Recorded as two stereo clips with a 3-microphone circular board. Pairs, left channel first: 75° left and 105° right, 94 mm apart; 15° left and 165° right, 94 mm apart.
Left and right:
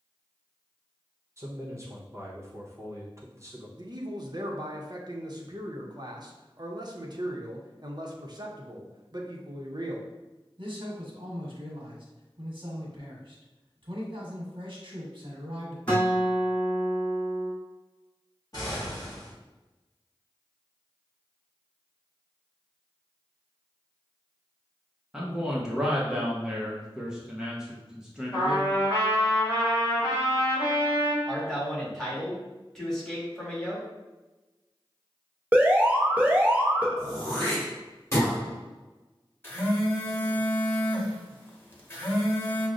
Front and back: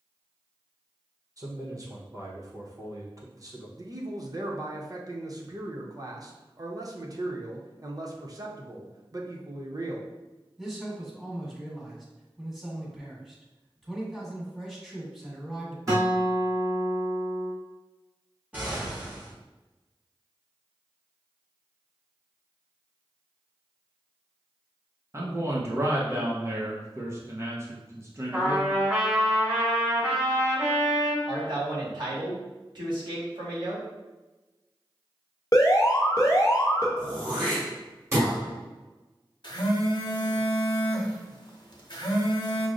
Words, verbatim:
Some minutes went by before Foley took the signal. The evils thereby affecting the superior class are less material and less perceptible, but equally real. This hope was almost realized when it suddenly perished. twenty thousand fresh troops had arrived. I'm going to ride down there, Thurston answered constrainedly. Art thou one entitled to escape from a yoke?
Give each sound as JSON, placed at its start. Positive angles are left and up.
{"t": 1.4, "sound": "a man speaking", "azimuth_deg": -145, "distance_m": 0.9}
{"t": 3.8, "sound": "a man speaking", "azimuth_deg": -130, "distance_m": 0.7}
{"t": 10.6, "sound": "a man speaking", "azimuth_deg": -75, "distance_m": 1.2}
{"t": 15.9, "sound": "a guitar", "azimuth_deg": 145, "distance_m": 2.0}
{"t": 18.5, "sound": "an explosion", "azimuth_deg": 120, "distance_m": 1.3}
{"t": 25.1, "sound": "a man speaking", "azimuth_deg": 180, "distance_m": 0.7}
{"t": 28.3, "sound": "a trumpet", "azimuth_deg": 125, "distance_m": 1.6}
{"t": 31.2, "sound": "a man speaking", "azimuth_deg": 160, "distance_m": 1.5}
{"t": 35.5, "sound": "an alarm", "azimuth_deg": -35, "distance_m": 0.8}
{"t": 37.0, "sound": "throat clearing", "azimuth_deg": 135, "distance_m": 1.9}
{"t": 39.4, "sound": "a phone buzzing", "azimuth_deg": 15, "distance_m": 0.9}